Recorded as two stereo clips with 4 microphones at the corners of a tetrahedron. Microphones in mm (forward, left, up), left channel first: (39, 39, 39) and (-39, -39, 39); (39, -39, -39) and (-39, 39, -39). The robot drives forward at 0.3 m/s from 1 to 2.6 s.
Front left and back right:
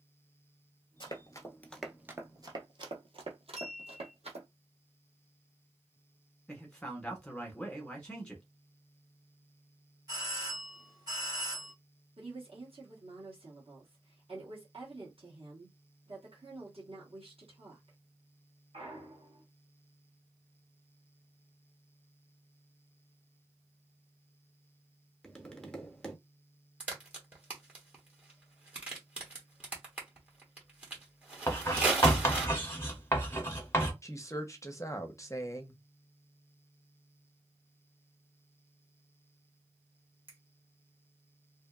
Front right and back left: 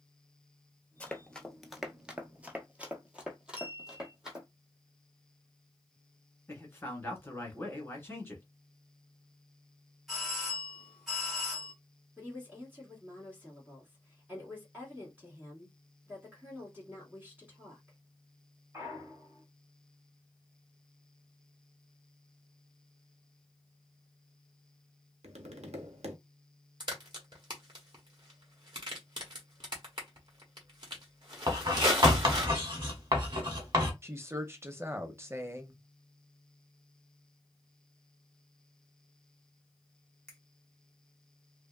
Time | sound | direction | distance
1.0 | running footsteps | 30° left | 0.8 m
3.6 | a clink | 140° left | 0.9 m
6.5 | a man speaking | 25° right | 1.2 m
10.1 | a doorbell | 140° right | 1.8 m
12.2 | a woman speaking | 155° right | 1.5 m
18.7 | a clunk | 160° right | 1.5 m
25.2 | tapping | 130° left | 0.7 m
26.8 | a crack | 155° left | 1.4 m
31.5 | writing | 110° left | 1.2 m
34.0 | a woman speaking | 90° left | 0.6 m
40.3 | a finger snap | 125° right | 1.3 m